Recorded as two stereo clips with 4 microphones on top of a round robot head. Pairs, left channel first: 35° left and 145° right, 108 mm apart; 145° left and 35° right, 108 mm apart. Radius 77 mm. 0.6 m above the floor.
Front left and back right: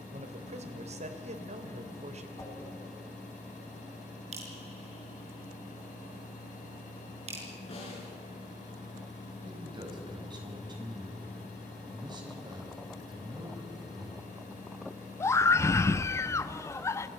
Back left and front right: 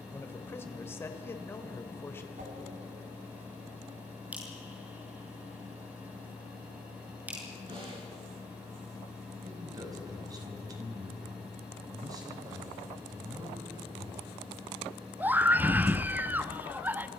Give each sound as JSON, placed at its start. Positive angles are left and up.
{"t": 0.1, "sound": "a man speaking", "azimuth_deg": -150, "distance_m": 2.5}
{"t": 2.4, "sound": "a whoosh", "azimuth_deg": -25, "distance_m": 4.0}
{"t": 4.3, "sound": "dripping", "azimuth_deg": -115, "distance_m": 5.5}
{"t": 7.7, "sound": "a snare drum", "azimuth_deg": 5, "distance_m": 10.0}
{"t": 9.4, "sound": "a man speaking", "azimuth_deg": -90, "distance_m": 4.5}
{"t": 15.2, "sound": "a scream", "azimuth_deg": 15, "distance_m": 0.7}